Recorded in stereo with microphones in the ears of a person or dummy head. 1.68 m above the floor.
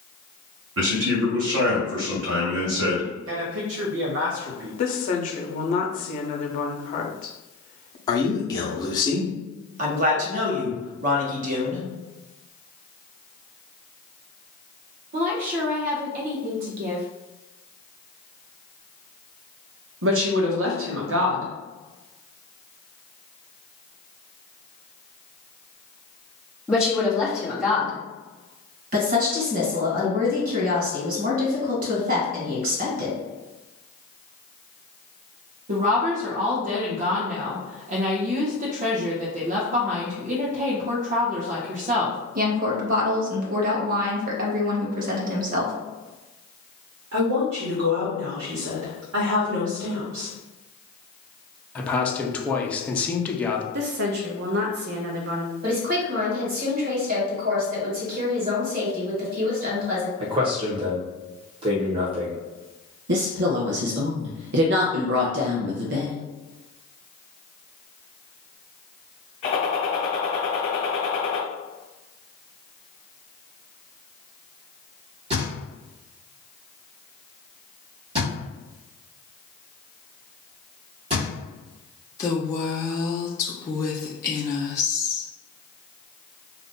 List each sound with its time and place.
0.8 s a man speaking: 75° right (ahead or behind), 1.3 m
3.3 s a man speaking: 75° right (ahead or behind), 1.2 m
4.8 s a woman speaking: 50° left (ahead or behind), 0.8 m
8.1 s a man speaking: 25° left (ahead or behind), 0.8 m
9.8 s a man speaking: 50° right (ahead or behind), 1.1 m
15.1 s a woman speaking: 55° right (ahead or behind), 0.7 m
20.0 s a woman speaking: 85° right, 0.9 m
26.7 s a woman speaking: 5° right (ahead or behind), 0.9 m
28.9 s a woman speaking: 55° right (ahead or behind), 1.7 m
35.7 s a woman speaking: 50° right (ahead or behind), 0.7 m
42.4 s a woman speaking: 55° right (ahead or behind), 0.9 m
47.1 s a woman speaking: 70° right (ahead or behind), 1.1 m
51.8 s a man speaking: 10° left (ahead or behind), 0.7 m
53.7 s a woman speaking: 55° right (ahead or behind), 0.6 m
55.6 s a woman speaking: 55° right (ahead or behind), 1.6 m
60.2 s a man speaking: 30° right (ahead or behind), 0.6 m
63.1 s a woman speaking: 70° right (ahead or behind), 0.6 m
69.4 s a gunshot: 45° left (ahead or behind), 1.1 m
75.3 s knocking: 40° right (ahead or behind), 1.4 m
82.2 s a woman speaking: 15° left (ahead or behind), 0.6 m